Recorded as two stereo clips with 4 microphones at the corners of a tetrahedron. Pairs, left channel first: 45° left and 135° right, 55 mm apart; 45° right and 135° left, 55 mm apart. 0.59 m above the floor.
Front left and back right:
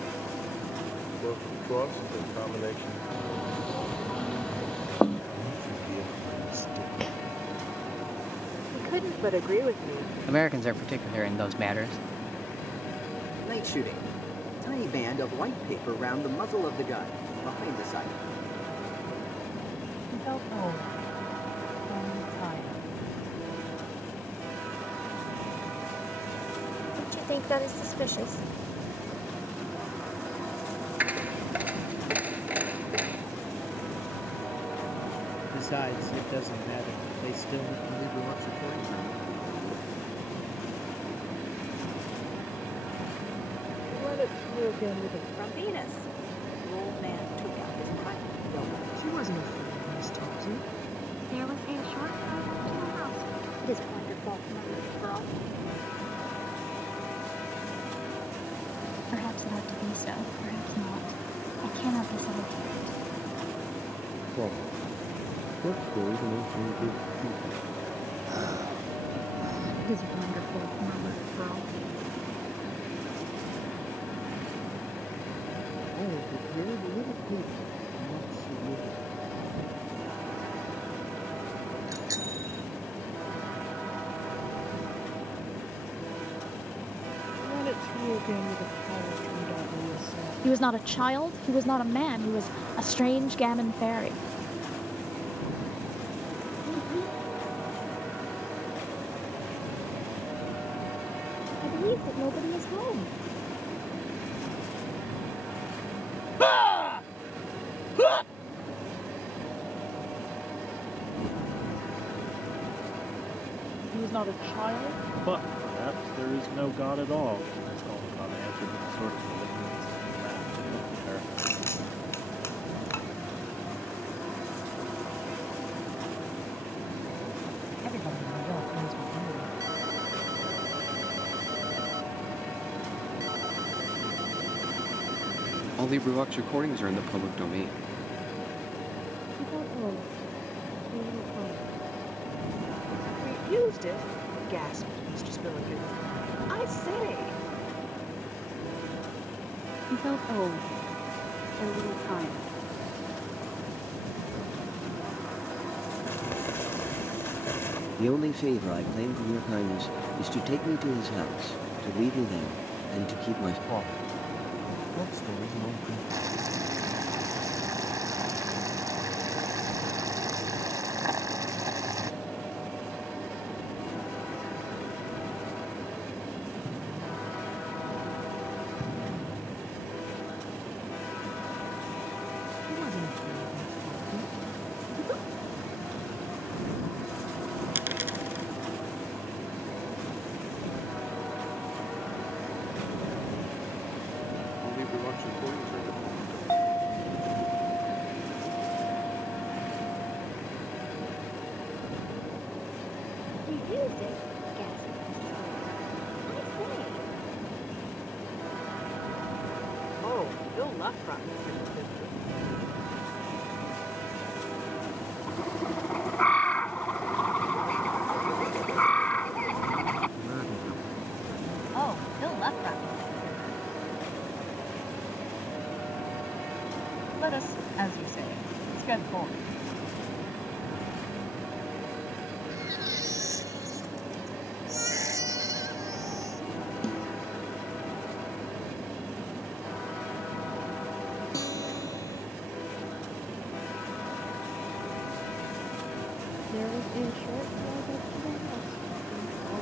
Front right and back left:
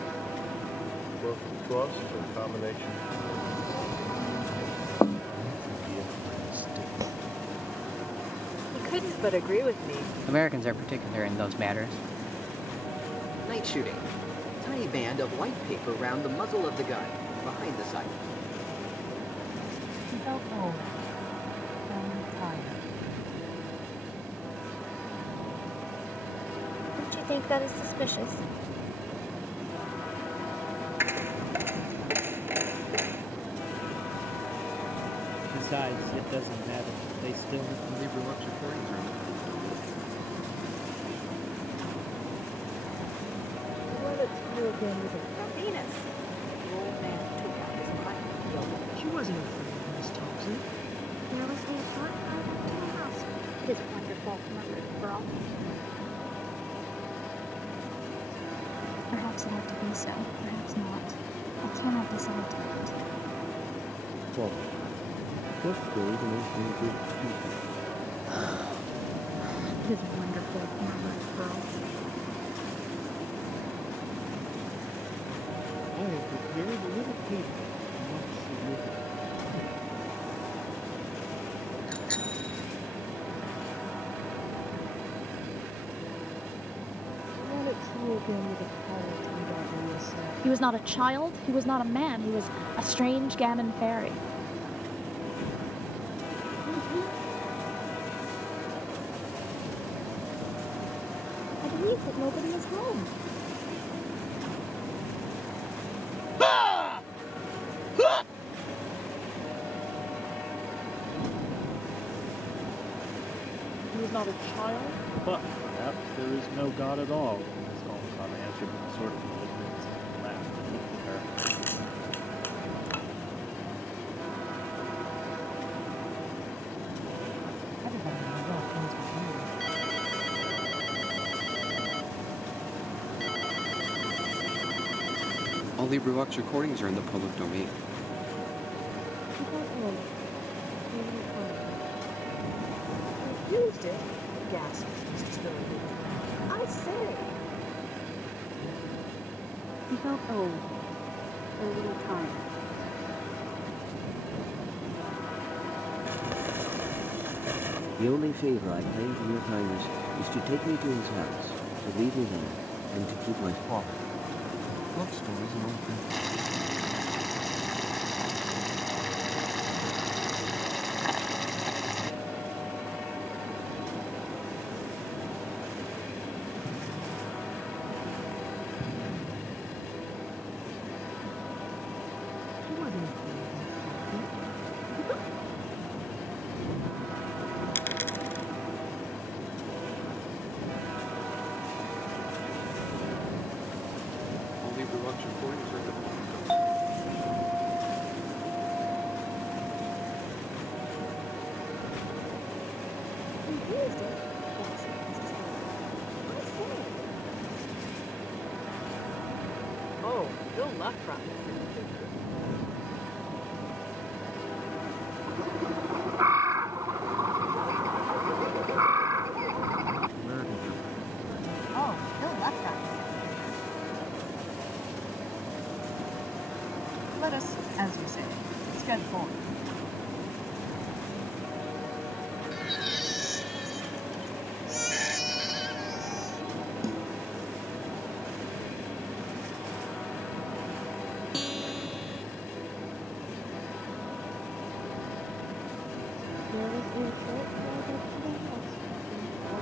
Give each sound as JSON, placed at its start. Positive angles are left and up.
{"t": 1.2, "sound": "a man speaking", "azimuth_deg": 10}
{"t": 3.1, "sound": "knocking", "azimuth_deg": -30}
{"t": 5.3, "sound": "a man speaking", "azimuth_deg": -170}
{"t": 7.0, "sound": "a drawer", "azimuth_deg": 125}
{"t": 8.7, "sound": "a woman speaking", "azimuth_deg": -120}
{"t": 10.3, "sound": "a man speaking", "azimuth_deg": 160}
{"t": 13.4, "sound": "a man speaking", "azimuth_deg": 25}
{"t": 20.1, "sound": "a woman speaking", "azimuth_deg": 85}
{"t": 27.0, "sound": "a woman speaking", "azimuth_deg": 5}
{"t": 31.0, "sound": "a dropped coin", "azimuth_deg": 170}
{"t": 35.5, "sound": "a man speaking", "azimuth_deg": 85}
{"t": 37.9, "sound": "a man speaking", "azimuth_deg": 65}
{"t": 43.9, "sound": "a woman speaking", "azimuth_deg": -50}
{"t": 45.4, "sound": "a woman speaking", "azimuth_deg": 0}
{"t": 49.0, "sound": "a woman speaking", "azimuth_deg": 25}
{"t": 51.3, "sound": "a woman speaking", "azimuth_deg": 160}
{"t": 53.6, "sound": "a woman speaking", "azimuth_deg": 80}
{"t": 59.1, "sound": "a woman speaking", "azimuth_deg": -20}
{"t": 64.4, "sound": "a man speaking", "azimuth_deg": 155}
{"t": 68.3, "sound": "a gasp", "azimuth_deg": -155}
{"t": 69.8, "sound": "a woman speaking", "azimuth_deg": -170}
{"t": 75.9, "sound": "a man speaking", "azimuth_deg": 45}
{"t": 81.9, "sound": "a bicycle bell", "azimuth_deg": -120}
{"t": 87.4, "sound": "a woman speaking", "azimuth_deg": 150}
{"t": 90.4, "sound": "a woman speaking", "azimuth_deg": 95}
{"t": 96.6, "sound": "a child speaking", "azimuth_deg": 0}
{"t": 101.6, "sound": "a woman speaking", "azimuth_deg": 0}
{"t": 106.4, "sound": "a scream", "azimuth_deg": 20}
{"t": 113.9, "sound": "a woman speaking", "azimuth_deg": -90}
{"t": 115.2, "sound": "a man speaking", "azimuth_deg": -90}
{"t": 121.4, "sound": "crushing", "azimuth_deg": 5}
{"t": 127.8, "sound": "a woman speaking", "azimuth_deg": 135}
{"t": 129.6, "sound": "a ringtone", "azimuth_deg": -130}
{"t": 135.8, "sound": "a man speaking", "azimuth_deg": -150}
{"t": 139.4, "sound": "a woman speaking", "azimuth_deg": 155}
{"t": 143.2, "sound": "a woman speaking", "azimuth_deg": -35}
{"t": 149.9, "sound": "a woman speaking", "azimuth_deg": 145}
{"t": 156.1, "sound": "crumpling", "azimuth_deg": 90}
{"t": 158.0, "sound": "a man speaking", "azimuth_deg": 135}
{"t": 163.7, "sound": "a man speaking", "azimuth_deg": 25}
{"t": 166.1, "sound": "boiling", "azimuth_deg": -135}
{"t": 176.6, "sound": "an explosion", "azimuth_deg": -65}
{"t": 182.6, "sound": "a woman speaking", "azimuth_deg": 180}
{"t": 184.9, "sound": "a giggle", "azimuth_deg": -130}
{"t": 187.8, "sound": "a dropped coin", "azimuth_deg": -90}
{"t": 194.6, "sound": "a man speaking", "azimuth_deg": 15}
{"t": 196.5, "sound": "a clink", "azimuth_deg": 60}
{"t": 203.5, "sound": "a woman speaking", "azimuth_deg": -20}
{"t": 210.0, "sound": "a woman speaking", "azimuth_deg": 5}
{"t": 215.3, "sound": "a bird", "azimuth_deg": 110}
{"t": 220.2, "sound": "a man speaking", "azimuth_deg": 170}
{"t": 221.7, "sound": "a woman speaking", "azimuth_deg": -15}
{"t": 227.2, "sound": "a woman speaking", "azimuth_deg": 95}
{"t": 232.5, "sound": "a baby crying", "azimuth_deg": -140}
{"t": 236.8, "sound": "a snare drum", "azimuth_deg": 120}
{"t": 241.3, "sound": "a guitar", "azimuth_deg": 50}
{"t": 246.5, "sound": "a woman speaking", "azimuth_deg": 150}